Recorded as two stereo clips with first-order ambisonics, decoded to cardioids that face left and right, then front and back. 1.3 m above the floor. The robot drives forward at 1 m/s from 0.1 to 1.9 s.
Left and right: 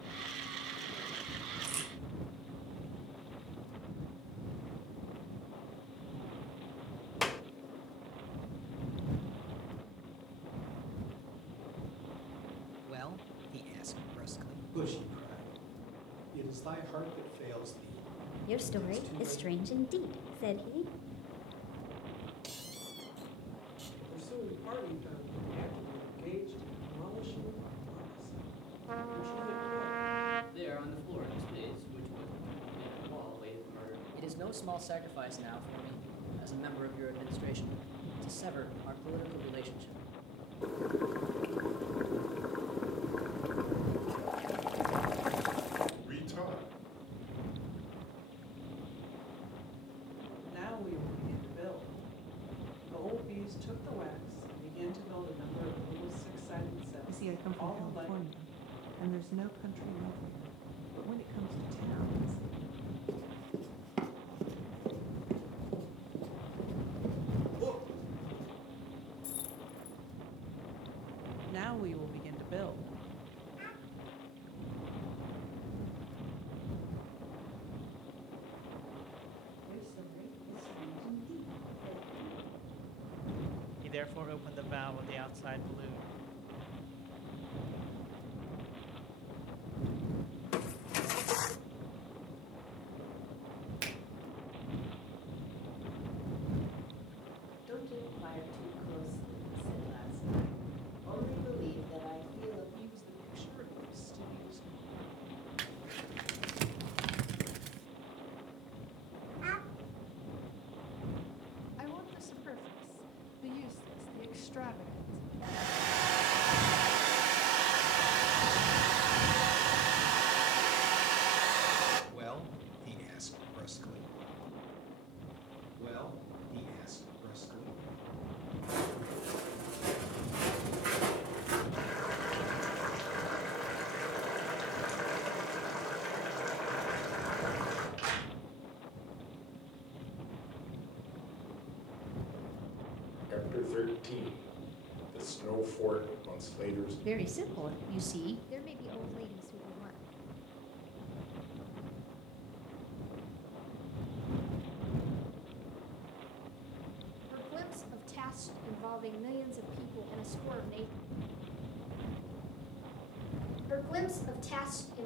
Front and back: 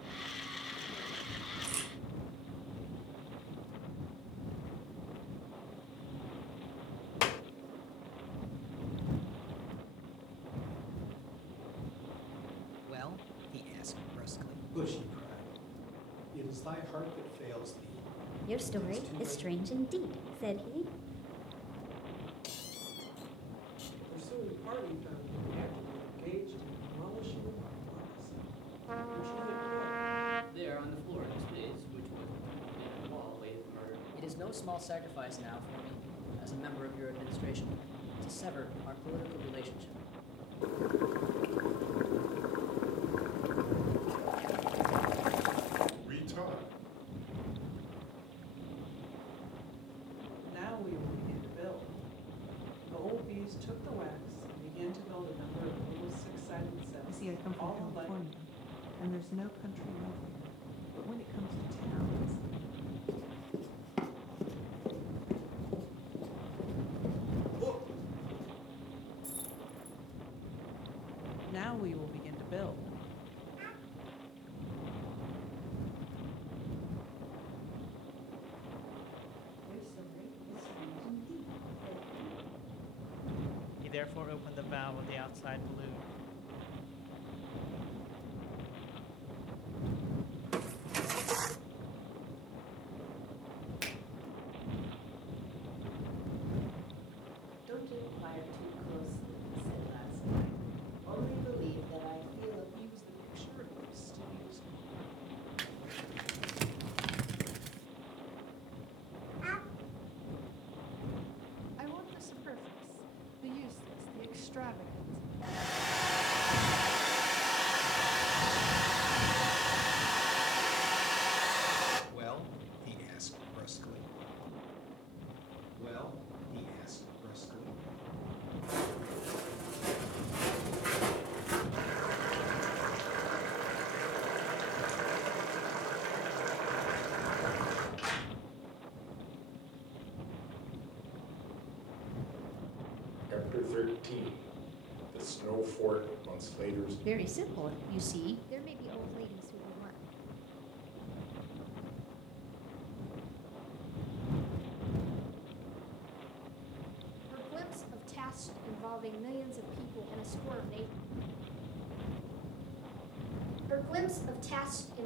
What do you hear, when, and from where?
1.6 s a crack: 140° right, 4 m; by 1.9 s 145° right, 4 m
7.2 s a clap: 10° left, 0.5 m
12.9 s a man speaking: 140° right, 0.7 m
14.7 s a man speaking: 100° right, 3.5 m
18.5 s a woman speaking: 90° left, 0.9 m
22.4 s a squeak: 10° right, 1.8 m
24.0 s a woman speaking: 160° left, 5.5 m
28.9 s a trumpet: 115° right, 0.7 m
30.5 s a man speaking: 160° left, 3.5 m
34.1 s a man speaking: 75° right, 1.7 m
40.6 s boiling: 15° left, 0.7 m
46.0 s a man speaking: straight behind, 3.5 m
50.5 s a woman speaking: 175° right, 7 m
57.1 s a woman speaking: 80° right, 0.8 m
63.1 s running footsteps: 135° right, 1.3 m; by 68.5 s 65° right, 3 m
67.6 s a shout: 110° right, 5 m
69.2 s keys jangling: 90° left, 0.8 m
71.5 s a woman speaking: 60° right, 0.8 m
73.6 s a child speaking: 175° right, 5.5 m
79.7 s a woman speaking: 125° right, 2 m
83.8 s a man speaking: 40° right, 0.6 m
90.4 s crushing: 115° left, 0.5 m
93.8 s a finger snap: 115° right, 4 m
97.7 s a woman speaking: 170° left, 3.5 m
102.7 s a woman speaking: 145° right, 2.5 m
105.6 s crumpling: 125° right, 0.7 m
109.4 s a child speaking: 105° right, 1.6 m
111.8 s a woman speaking: 150° left, 1.4 m
115.4 s a hair dryer: 90° right, 1.1 m
122.1 s a man speaking: 10° right, 1.7 m
125.8 s a man speaking: 110° right, 2 m
128.6 s footsteps: 125° right, 5.5 m; by 131.6 s 105° right, 6 m
131.7 s boiling: 175° right, 3.5 m
138.0 s a clap: 90° right, 1.8 m
143.3 s a man speaking: 155° left, 6 m
147.1 s a woman speaking: 155° right, 1.1 m
148.5 s a woman speaking: 155° left, 0.5 m
157.3 s a woman speaking: 115° right, 1.5 m
163.7 s a woman speaking: 155° left, 4.5 m